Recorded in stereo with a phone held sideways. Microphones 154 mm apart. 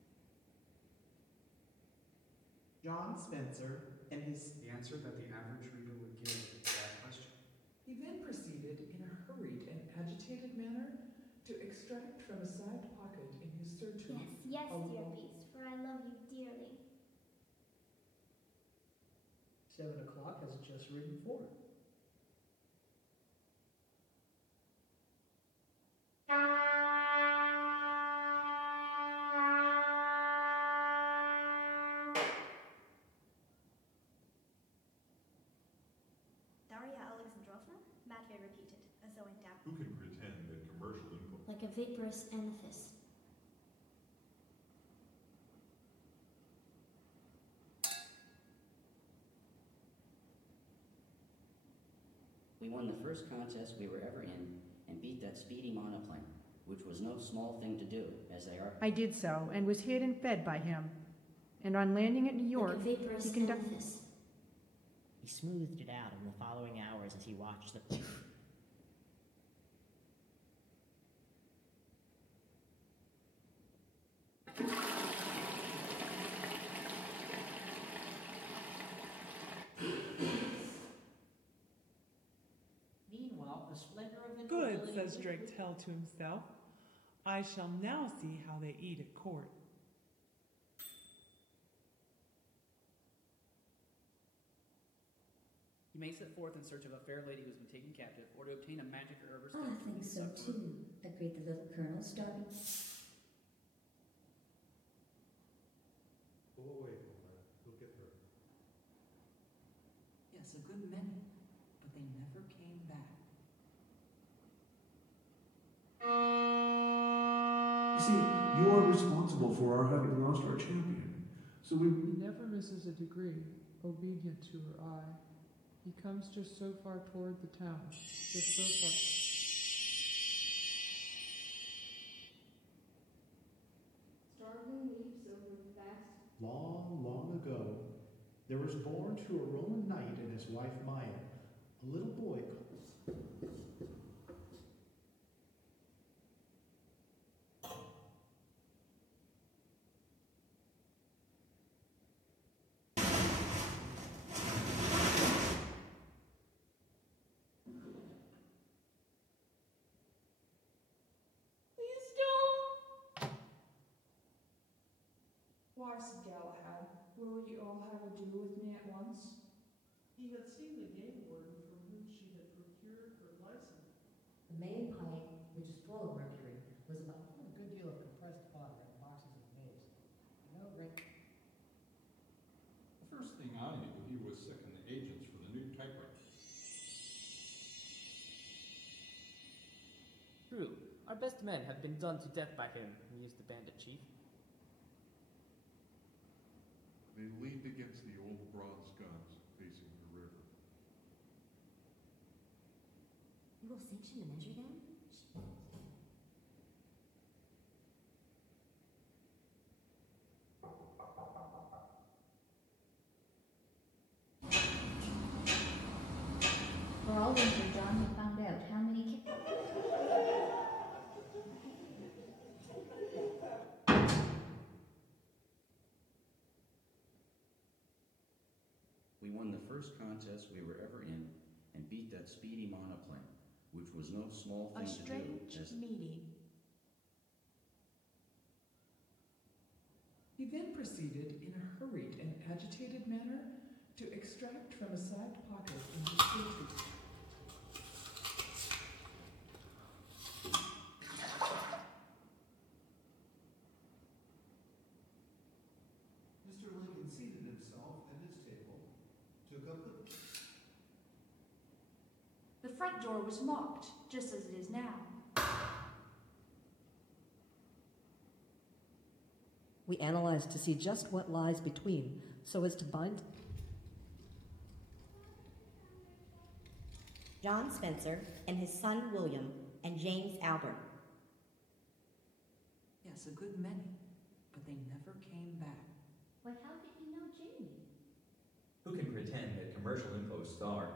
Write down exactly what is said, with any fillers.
John Spencer and his... The answer that the average reader would give to that question. He then proceeded in a hurried and agitated manner to extract from a side pocket in his surtout... Yes, yes, dear beast, for I love you dearly. Seven o'clock has just ridden forth. Matvey repeated, as though in doubt. Who can pretend that commercial input... Like a vaporous amethyst. We won the first contest we were ever in and beat that speedy monoplane, which was no small thing to do, as they are... I did so, and was hid and fed by him. And on landing at New York, like a vaporous he conducted... amethyst. He smoothed it out in the following hours as he watched the... Meanwhile, the splendor of the... Good, says Drake Tell to himself. I shall now see how they eat at court. He may set forth in search of a fair lady who has been taken captive, or to obtain a magic herb or stone. I think so too, agreed the little colonel, starting. Go away, Omar. We'll get her. Yes, a good many, but they never came back. You see, you are responsible for our having lost our champion, so we... He never misses a degree, obedient to her eye. He comes just so far toward the town, just so far... Startling leaps over the vast... Long, long ago, there was born to a Roman knight and his wife Maya, a little boy Why, said Galahad, will you all have a do with me at once? He had seen the game warden from whom she had procured her license. The main pipe, which is full of mercury, was about a good deal of compressed water in boxes of maize. No great... The first thing I knew, he was sick in the agents for the new typewriter. True. Our best men have been done to death by him, mused the bandit chief. They leaned against the old bronze guns facing the river. You will sanction the measure then? For all winter, John had found out how many... We won the first contest we were ever in and beat that speedy monoplane, which was no small thing to do. A strange meeting. He then proceeded in a hurried and agitated manner to extract from a side pocket in his surtout. Mister Lincoln seated himself at his table, took up the... The front door was locked, just as it is now. We analyze to see just what lies between, so as to bind... John Spencer and his son William and James Albert. Yes, a good many, but they never came back. Why, how did you know Jamie? Who can pretend that commercial info star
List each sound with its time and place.
2.8 s a woman speaking: 80° left, 2.5 m
4.6 s a man speaking: 30° right (ahead or behind), 6 m
6.2 s a camera shutter: 80° right, 3.5 m
7.9 s a woman speaking: 25° right (ahead or behind), 3.5 m
14.1 s a woman speaking: 30° left (ahead or behind), 2.5 m
19.7 s a man speaking: 65° left (ahead or behind), 2.0 m
26.3 s a trumpet: 55° right (ahead or behind), 4.5 m
32.1 s a clap: 55° right (ahead or behind), 3.5 m
36.7 s a woman speaking: 5° right (ahead or behind), 1.7 m
39.6 s a man speaking: 15° right (ahead or behind), 2.5 m
41.5 s a woman speaking: 45° left (ahead or behind), 1.8 m
47.8 s a clink: 35° right (ahead or behind), 0.7 m
52.6 s a man speaking: 55° right (ahead or behind), 1.4 m
58.8 s a woman speaking: 10° right (ahead or behind), 0.6 m
62.5 s a woman speaking: 85° left, 3 m
65.2 s a man speaking: 50° right (ahead or behind), 0.6 m
67.9 s breathing: 25° left (ahead or behind), 0.8 m
74.5 s a toilet flushing: 10° right (ahead or behind), 0.7 m
79.8 s throat clearing: 70° right (ahead or behind), 5 m
83.1 s a man speaking: 10° right (ahead or behind), 2.5 m
84.5 s a woman speaking: 65° right (ahead or behind), 0.6 m
90.8 s a microwave: 15° right (ahead or behind), 4 m
95.9 s a man speaking: 60° left (ahead or behind), 0.8 m
99.5 s a woman speaking: 70° right (ahead or behind), 2 m
102.5 s a dropped coin: 45° right (ahead or behind), 4 m
106.6 s a man speaking: 75° left (ahead or behind), 2.0 m
110.3 s a woman speaking: 70° left (ahead or behind), 2.5 m
116.0 s a violin: 65° right (ahead or behind), 1.4 m
118.0 s a man speaking: 75° right (ahead or behind), 3 m
122.0 s a woman speaking: 30° right (ahead or behind), 0.7 m
127.9 s a chime: 60° left (ahead or behind), 0.7 m
134.3 s a woman speaking: 80° right, 3.5 m
136.4 s a man speaking: 70° left (ahead or behind), 2 m
142.7 s writing: 25° right (ahead or behind), 5 m
147.6 s a clunk: 30° right (ahead or behind), 6 m
153.0 s tearing paper: 50° right (ahead or behind), 1.6 m
157.7 s a drawer: 40° right (ahead or behind), 3 m
161.8 s crying: 45° right (ahead or behind), 1.1 m
163.2 s a microwave: 10° right (ahead or behind), 0.5 m
165.8 s a woman speaking: 60° right (ahead or behind), 6 m
170.2 s a woman speaking: 55° right (ahead or behind), 5.5 m
174.5 s a woman speaking: 25° right (ahead or behind), 4 m
177.2 s a man speaking: 40° left (ahead or behind), 3 m
181.0 s a finger snap: 30° left (ahead or behind), 0.8 m
183.0 s a man speaking: 70° right (ahead or behind), 2.5 m
186.2 s a chime: 80° right, 1.4 m
190.5 s a man speaking: 30° right (ahead or behind), 0.6 m
197.1 s a man speaking: 80° right, 1.4 m
203.6 s a woman speaking: 20° right (ahead or behind), 1.1 m
205.3 s a squeak: 75° right (ahead or behind), 5 m
210.6 s knocking: 75° right (ahead or behind), 4 m
214.4 s ticking: 75° right (ahead or behind), 5 m
217.1 s a woman speaking: 35° left (ahead or behind), 1.3 m
219.3 s laughter: 50° left (ahead or behind), 2 m
223.9 s a door slam: 25° right (ahead or behind), 5.5 m
229.2 s a man speaking: 80° right, 1.0 m
234.8 s a woman speaking: 5° left (ahead or behind), 1.4 m
240.4 s a woman speaking: 70° left (ahead or behind), 1.9 m
245.7 s chewing: 35° right (ahead or behind), 1.1 m
251.0 s a splash: 25° right (ahead or behind), 0.7 m
256.4 s a man speaking: 50° right (ahead or behind), 5.5 m
260.1 s a camera shutter: 90° right, 3.5 m
262.6 s a woman speaking: 5° right (ahead or behind), 2 m
265.4 s a thud: 5° right (ahead or behind), 0.9 m
269.9 s a man speaking: 30° left (ahead or behind), 0.6 m
273.3 s a child speaking: 65° left (ahead or behind), 1.8 m
277.4 s a woman speaking: 45° right (ahead or behind), 0.9 m
283.0 s a woman speaking: centre (ahead or behind), 2.5 m
286.4 s a woman speaking: 35° right (ahead or behind), 1.4 m
288.9 s a man speaking: 25° right (ahead or behind), 2.5 m